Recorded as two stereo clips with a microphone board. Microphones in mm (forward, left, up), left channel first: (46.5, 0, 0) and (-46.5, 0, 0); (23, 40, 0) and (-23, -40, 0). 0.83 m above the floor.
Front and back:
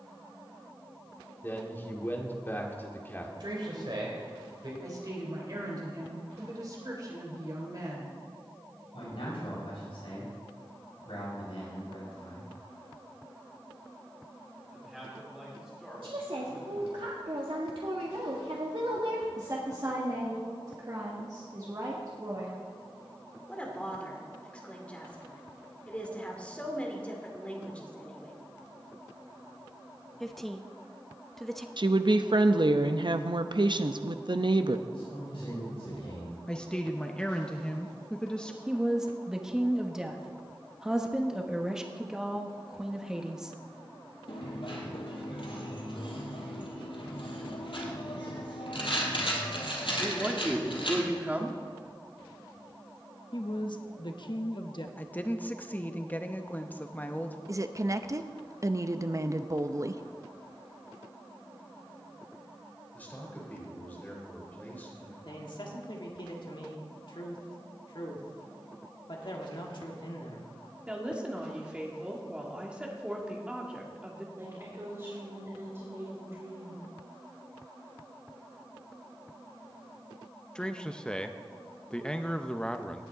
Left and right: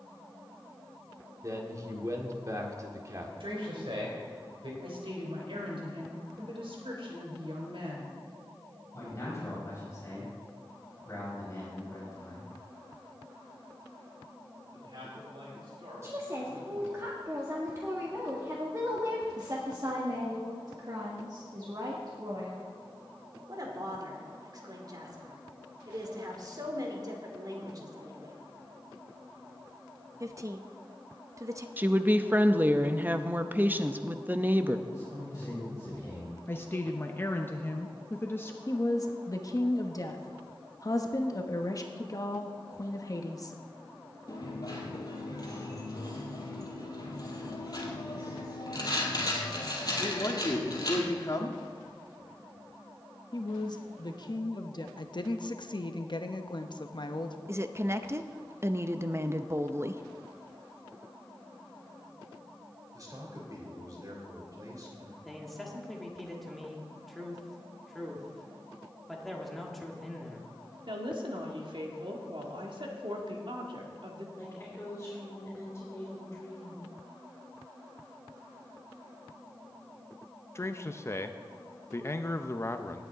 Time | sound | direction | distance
1.4 | a man speaking | 65° right | 1.7 m
3.4 | a man speaking | 140° right | 3 m
4.8 | a woman speaking | 130° right | 3.5 m
8.9 | a man speaking | 5° left | 5 m
14.7 | a man speaking | 95° right | 5 m
16.0 | a woman speaking | 175° right | 1.5 m
19.4 | a woman speaking | 145° right | 1.5 m
23.5 | a woman speaking | 75° right | 2 m
30.2 | a woman speaking | 85° right | 0.8 m
31.8 | a woman speaking | 175° left | 0.6 m
34.9 | a man speaking | 5° left | 5 m
36.5 | a woman speaking | 65° left | 0.8 m
38.7 | a woman speaking | 100° left | 1.1 m
44.3 | a dropped coin | 20° left | 2 m
50.0 | a man speaking | 110° left | 1.4 m
53.3 | a woman speaking | 25° left | 0.9 m
55.0 | a woman speaking | 70° left | 0.7 m
57.5 | a woman speaking | 155° right | 0.5 m
62.9 | a man speaking | 70° right | 3.5 m
65.2 | a man speaking | 30° right | 1.7 m
70.9 | a woman speaking | 100° right | 1.8 m
74.4 | a woman speaking | 130° left | 3.5 m
80.5 | a man speaking | 70° left | 0.6 m